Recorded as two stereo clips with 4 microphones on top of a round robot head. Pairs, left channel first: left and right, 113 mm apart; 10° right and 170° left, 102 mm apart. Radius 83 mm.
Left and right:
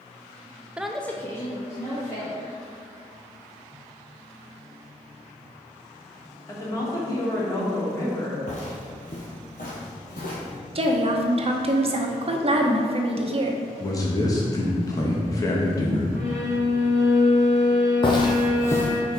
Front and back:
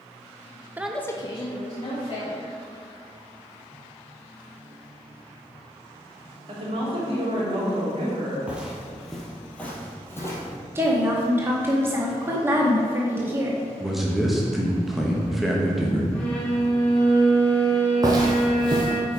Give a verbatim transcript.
But on this occasion, there was no failure. At the mouth of the Orinoco River, Jerry often talked to himself quite loud enough for me to hear. Was this the plain family dinner?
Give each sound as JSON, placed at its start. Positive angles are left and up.
{"t": 0.8, "sound": "a woman speaking", "azimuth_deg": -155, "distance_m": 0.5}
{"t": 6.5, "sound": "a woman speaking", "azimuth_deg": 150, "distance_m": 2.0}
{"t": 8.5, "sound": "footsteps", "azimuth_deg": 95, "distance_m": 1.5}
{"t": 10.8, "sound": "a woman speaking", "azimuth_deg": -120, "distance_m": 0.9}
{"t": 13.8, "sound": "a man speaking", "azimuth_deg": 85, "distance_m": 1.0}
{"t": 16.1, "sound": "a violin", "azimuth_deg": 70, "distance_m": 1.9}
{"t": 18.0, "sound": "footsteps", "azimuth_deg": 125, "distance_m": 1.2}